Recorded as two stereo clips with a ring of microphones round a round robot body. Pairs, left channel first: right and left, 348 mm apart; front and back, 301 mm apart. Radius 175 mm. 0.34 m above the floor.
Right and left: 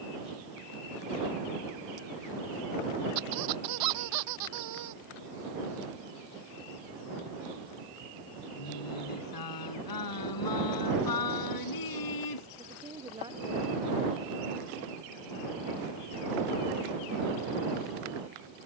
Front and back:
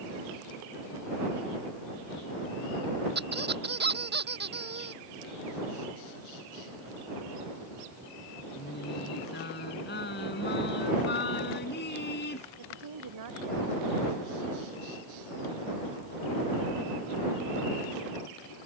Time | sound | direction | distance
3.1 | a squeak | 125° left | ?
8.6 | singing | 60° right | ?
12.6 | a woman speaking | 170° left | ?